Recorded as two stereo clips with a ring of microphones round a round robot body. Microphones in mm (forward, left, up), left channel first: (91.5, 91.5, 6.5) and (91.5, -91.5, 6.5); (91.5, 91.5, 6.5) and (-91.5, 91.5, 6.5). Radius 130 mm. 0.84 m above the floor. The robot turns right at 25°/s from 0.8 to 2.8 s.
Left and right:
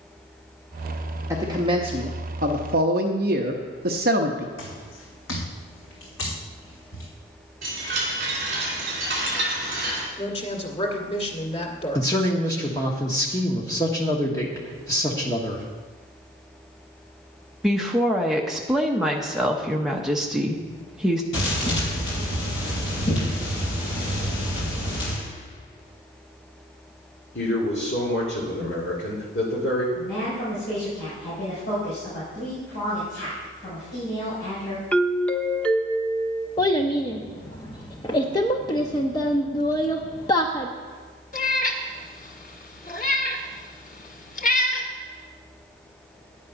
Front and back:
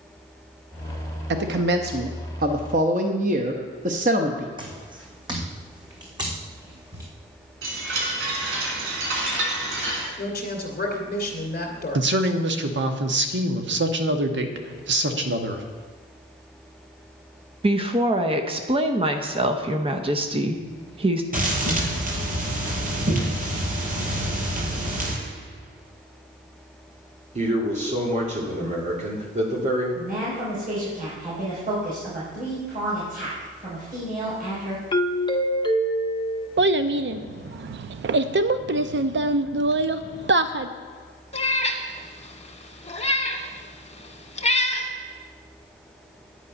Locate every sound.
1.3 s a man speaking: 165° right, 0.7 m; by 4.5 s 130° right, 0.7 m
4.6 s footsteps: 115° left, 3 m
7.6 s a chime: 145° right, 2 m
10.2 s a woman speaking: 30° left, 2 m
11.9 s a man speaking: 170° left, 1.2 m
17.6 s a woman speaking: 175° right, 0.8 m
21.3 s a thud: 140° left, 6 m
27.4 s a man speaking: 130° left, 2.5 m
29.9 s a woman speaking: 140° left, 4.5 m
34.9 s a doorbell: 15° left, 0.8 m
36.6 s a child speaking: 165° left, 0.5 m
41.3 s a cat meowing: 50° left, 1.6 m